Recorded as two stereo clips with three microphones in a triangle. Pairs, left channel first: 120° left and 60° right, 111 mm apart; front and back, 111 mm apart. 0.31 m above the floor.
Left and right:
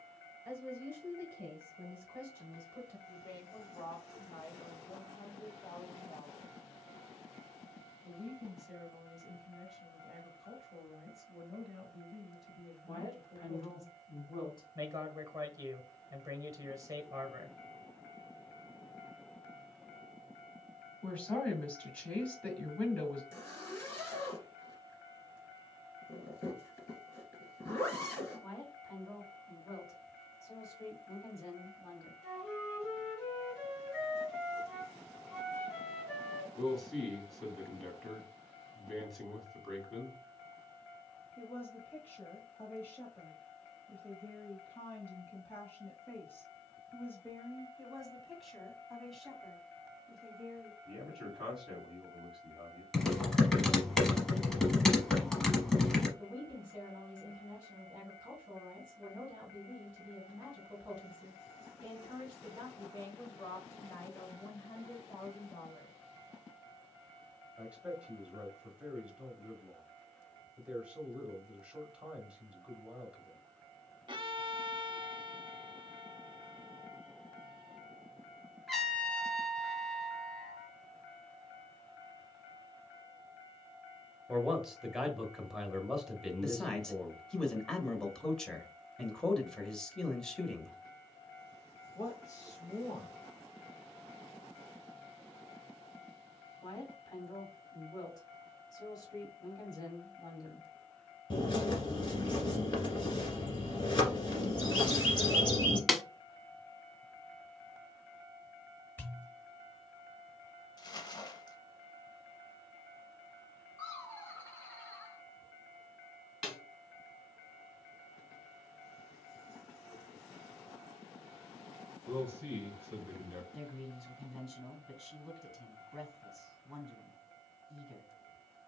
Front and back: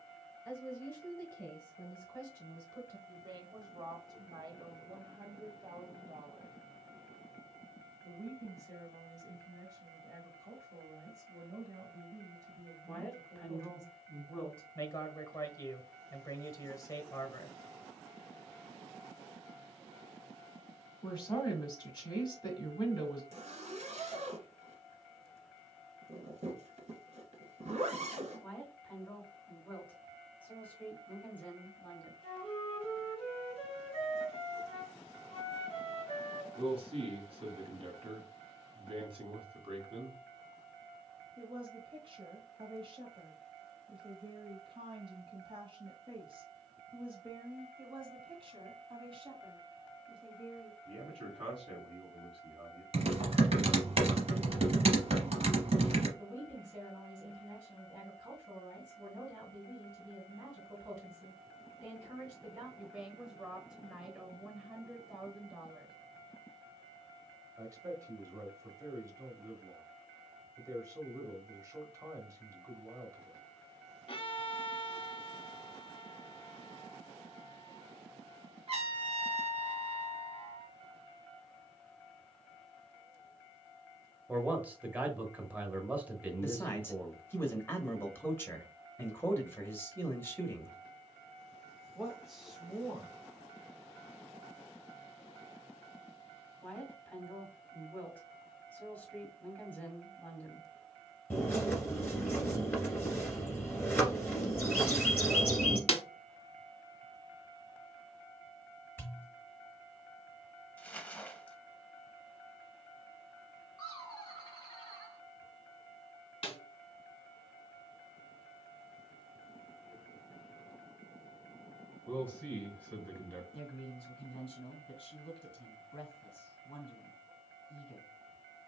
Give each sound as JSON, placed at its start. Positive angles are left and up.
{"t": 0.5, "sound": "a woman speaking", "azimuth_deg": -50, "distance_m": 1.3}
{"t": 3.1, "sound": "a woman speaking", "azimuth_deg": 150, "distance_m": 1.2}
{"t": 8.0, "sound": "a woman speaking", "azimuth_deg": -145, "distance_m": 1.4}
{"t": 12.9, "sound": "a woman speaking", "azimuth_deg": 75, "distance_m": 1.7}
{"t": 14.8, "sound": "a man speaking", "azimuth_deg": -30, "distance_m": 1.0}
{"t": 21.0, "sound": "a woman speaking", "azimuth_deg": 45, "distance_m": 1.9}
{"t": 23.3, "sound": "a zipper", "azimuth_deg": -175, "distance_m": 1.8}
{"t": 28.4, "sound": "a woman speaking", "azimuth_deg": 70, "distance_m": 2.0}
{"t": 32.2, "sound": "a flute", "azimuth_deg": 30, "distance_m": 2.5}
{"t": 36.6, "sound": "a man speaking", "azimuth_deg": -150, "distance_m": 1.7}
{"t": 41.4, "sound": "a woman speaking", "azimuth_deg": -175, "distance_m": 1.2}
{"t": 47.8, "sound": "a woman speaking", "azimuth_deg": -150, "distance_m": 1.7}
{"t": 50.9, "sound": "a man speaking", "azimuth_deg": -150, "distance_m": 2.0}
{"t": 52.9, "sound": "typing on a keyboard", "azimuth_deg": -155, "distance_m": 1.0}
{"t": 56.2, "sound": "a woman speaking", "azimuth_deg": -125, "distance_m": 2.5}
{"t": 62.8, "sound": "a woman speaking", "azimuth_deg": 105, "distance_m": 0.9}
{"t": 67.6, "sound": "a man speaking", "azimuth_deg": -135, "distance_m": 1.1}
{"t": 74.1, "sound": "a violin", "azimuth_deg": -25, "distance_m": 0.5}
{"t": 78.7, "sound": "a trumpet", "azimuth_deg": -150, "distance_m": 1.1}
{"t": 84.3, "sound": "a man speaking", "azimuth_deg": -140, "distance_m": 0.9}
{"t": 86.4, "sound": "a man speaking", "azimuth_deg": 40, "distance_m": 1.0}
{"t": 92.0, "sound": "a man speaking", "azimuth_deg": 95, "distance_m": 1.1}
{"t": 96.6, "sound": "a woman speaking", "azimuth_deg": 75, "distance_m": 1.7}
{"t": 101.3, "sound": "a bird", "azimuth_deg": 70, "distance_m": 1.6}
{"t": 105.9, "sound": "a snare drum", "azimuth_deg": 30, "distance_m": 0.6}
{"t": 109.0, "sound": "a pop", "azimuth_deg": 60, "distance_m": 1.2}
{"t": 110.8, "sound": "crumpling", "azimuth_deg": 75, "distance_m": 0.6}
{"t": 113.8, "sound": "laughter", "azimuth_deg": 50, "distance_m": 3.0}
{"t": 116.4, "sound": "a snare drum", "azimuth_deg": 25, "distance_m": 2.5}
{"t": 122.1, "sound": "a man speaking", "azimuth_deg": -45, "distance_m": 1.5}
{"t": 123.5, "sound": "a man speaking", "azimuth_deg": 30, "distance_m": 2.0}